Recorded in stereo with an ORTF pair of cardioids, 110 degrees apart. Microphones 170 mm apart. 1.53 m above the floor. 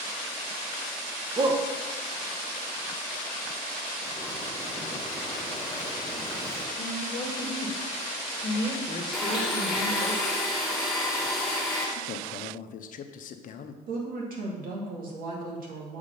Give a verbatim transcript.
Oh. Take time off his trip to sit down. Ulrich turned Dunkel's likely to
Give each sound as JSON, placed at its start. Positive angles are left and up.
{"t": 1.4, "sound": "a shout", "azimuth_deg": -25, "distance_m": 1.2}
{"t": 4.0, "sound": "a zipper", "azimuth_deg": -15, "distance_m": 2.0}
{"t": 6.8, "sound": "a woman speaking", "azimuth_deg": 25, "distance_m": 1.9}
{"t": 9.1, "sound": "a blender", "azimuth_deg": 0, "distance_m": 2.5}
{"t": 12.0, "sound": "a man speaking", "azimuth_deg": 55, "distance_m": 0.9}
{"t": 13.9, "sound": "a woman speaking", "azimuth_deg": -55, "distance_m": 2.5}